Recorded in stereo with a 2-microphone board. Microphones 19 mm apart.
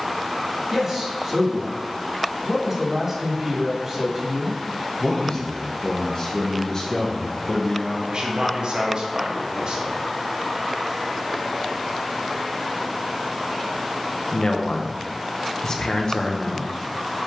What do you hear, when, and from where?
0.7 s a man speaking: 30° right (ahead or behind), 2.5 m
5.0 s a man speaking: 40° left (ahead or behind), 0.9 m
8.1 s a man speaking: 65° right (ahead or behind), 1.3 m
14.3 s a man speaking: 50° left (ahead or behind), 1.0 m